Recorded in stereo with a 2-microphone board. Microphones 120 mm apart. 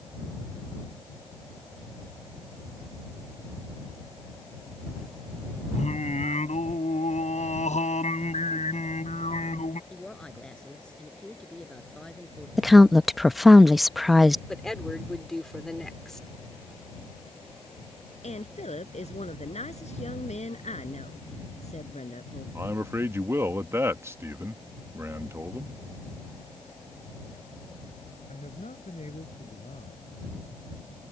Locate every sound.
5.7 s singing: 85° left
9.9 s a woman speaking: 5° left (ahead or behind)
12.6 s a woman speaking: centre (ahead or behind)
14.5 s a woman speaking: 5° left (ahead or behind)
18.2 s a woman speaking: 70° left (ahead or behind)
22.6 s a man speaking: 20° right (ahead or behind)
28.3 s a man speaking: 80° left